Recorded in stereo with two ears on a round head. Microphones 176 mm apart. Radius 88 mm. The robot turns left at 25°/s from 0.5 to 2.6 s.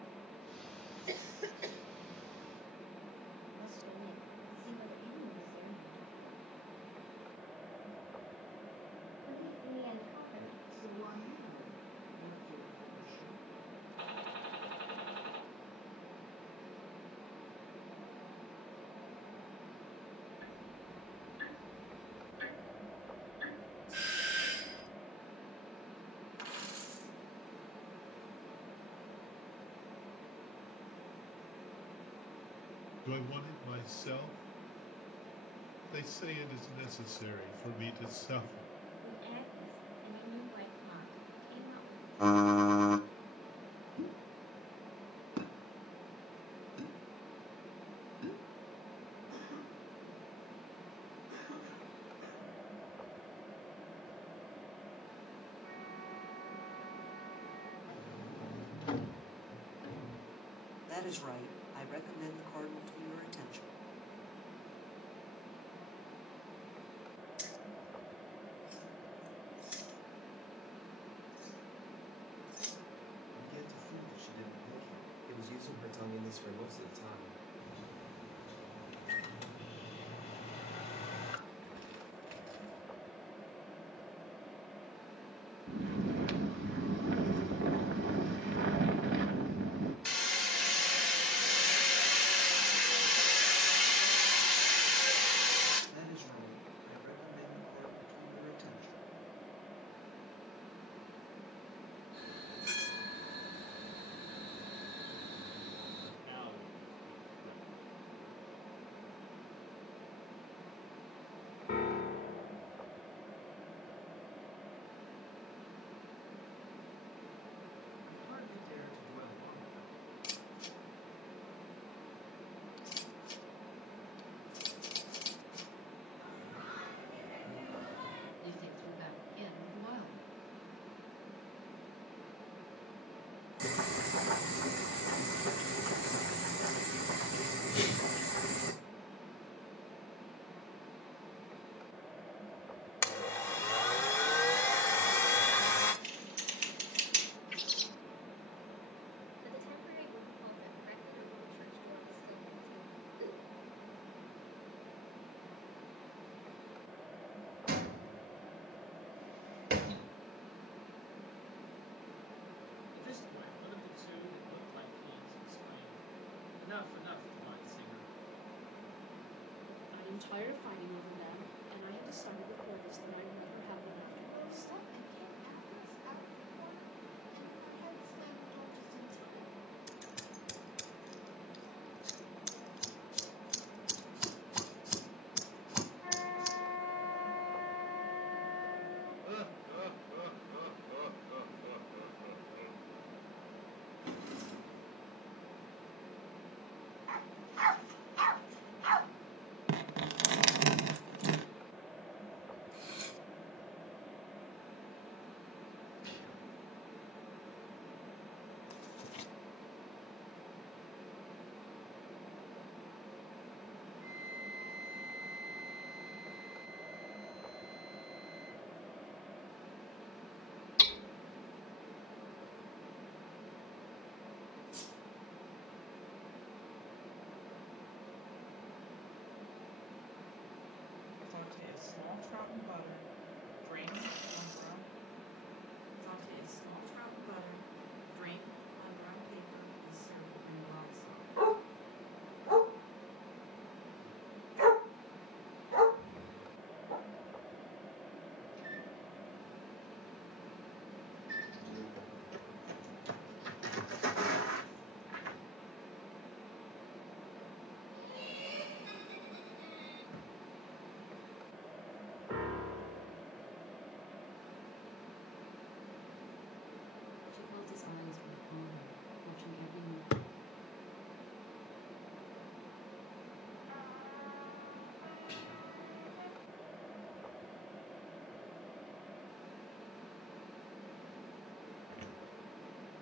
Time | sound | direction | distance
1.1 | a cough | 20° right (ahead or behind) | 0.7 m
3.5 | a woman speaking | 35° right (ahead or behind) | 1.6 m
9.3 | a woman speaking | 20° right (ahead or behind) | 2.5 m
10.7 | a woman speaking | 70° right (ahead or behind) | 4 m
14.0 | a gunshot | 70° right (ahead or behind) | 3.5 m
20.4 | ticking | 70° right (ahead or behind) | 6.5 m
23.9 | a doorbell | 55° right (ahead or behind) | 3.5 m
26.4 | a dropped coin | 75° right (ahead or behind) | 4 m
33.0 | a man speaking | 40° left (ahead or behind) | 0.9 m
39.0 | a woman speaking | 55° right (ahead or behind) | 2.5 m
42.2 | typing on a keyboard | centre (ahead or behind) | 0.6 m
44.0 | a pop | 75° right (ahead or behind) | 2 m
49.3 | a cough | 70° right (ahead or behind) | 3 m
55.6 | a flute | 50° right (ahead or behind) | 5 m
57.9 | a sliding door | 25° left (ahead or behind) | 0.7 m
60.9 | a woman speaking | centre (ahead or behind) | 1.4 m
67.4 | keys jangling | 10° right (ahead or behind) | 1.4 m
73.3 | a man speaking | 35° right (ahead or behind) | 3.5 m
75.3 | a man speaking | 15° right (ahead or behind) | 1.7 m
77.6 | a microwave | 30° left (ahead or behind) | 1.1 m
81.5 | crumpling | 65° right (ahead or behind) | 1.4 m
85.7 | snoring | 60° right (ahead or behind) | 1.0 m
90.0 | hammering | centre (ahead or behind) | 1.7 m
95.9 | a woman speaking | 65° right (ahead or behind) | 5.5 m
102.1 | a bell | 65° right (ahead or behind) | 3.5 m
106.2 | a man speaking | 25° right (ahead or behind) | 1.2 m
111.7 | a piano | 40° left (ahead or behind) | 1.4 m
118.1 | a man speaking | 70° right (ahead or behind) | 3 m
120.2 | a camera shutter | 25° left (ahead or behind) | 0.8 m
126.2 | singing | 40° right (ahead or behind) | 1.8 m
128.4 | a woman speaking | 75° right (ahead or behind) | 3 m
133.6 | boiling | 50° right (ahead or behind) | 5 m
137.7 | a whoosh | 25° left (ahead or behind) | 1.0 m
143.0 | a blender | 15° left (ahead or behind) | 0.8 m
146.0 | typing on a keyboard | 40° right (ahead or behind) | 1.6 m
147.5 | a bird | 5° left (ahead or behind) | 0.7 m
149.4 | a woman speaking | 60° right (ahead or behind) | 2 m
153.2 | a giggle | 70° right (ahead or behind) | 6 m
157.7 | a door slam | 50° right (ahead or behind) | 1.2 m
162.9 | a man speaking | 55° right (ahead or behind) | 4 m
169.7 | a woman speaking | 35° right (ahead or behind) | 1.5 m
174.1 | a woman speaking | 45° right (ahead or behind) | 2 m
179.9 | scissors | centre (ahead or behind) | 1.5 m
186.0 | a flute | 5° right (ahead or behind) | 1.5 m
189.2 | laughter | 55° right (ahead or behind) | 1.3 m
194.0 | a drawer | 75° right (ahead or behind) | 2 m
197.1 | a dog barking | 65° right (ahead or behind) | 1.1 m
199.7 | dripping | 70° right (ahead or behind) | 0.6 m
202.7 | cutlery clinking | 50° right (ahead or behind) | 4 m
206.1 | whispering | 65° right (ahead or behind) | 3.5 m
208.7 | writing | 30° left (ahead or behind) | 0.6 m
214.0 | a flute | 70° right (ahead or behind) | 4 m
220.8 | hammering | 10° left (ahead or behind) | 1.3 m
224.7 | keys jangling | 50° right (ahead or behind) | 5.5 m
231.3 | a woman speaking | 45° right (ahead or behind) | 2.5 m
233.9 | a dropped coin | 35° right (ahead or behind) | 2.5 m
236.0 | a woman speaking | 65° right (ahead or behind) | 7 m
241.4 | a dog barking | 85° right | 3 m
245.9 | a splash | 80° right | 3 m
248.6 | a microwave | 75° right (ahead or behind) | 5.5 m
252.0 | footsteps | 15° right (ahead or behind) | 0.6 m
257.9 | laughter | 55° right (ahead or behind) | 4 m
260.1 | a thud | 80° right | 5.5 m
262.3 | a piano | 75° right (ahead or behind) | 2.0 m
267.3 | a woman speaking | 35° left (ahead or behind) | 1.3 m
270.1 | a thud | 70° left (ahead or behind) | 0.5 m
273.7 | a trumpet | 45° right (ahead or behind) | 3 m
275.3 | whispering | 25° left (ahead or behind) | 1.1 m
281.9 | a cupboard door | 35° right (ahead or behind) | 0.6 m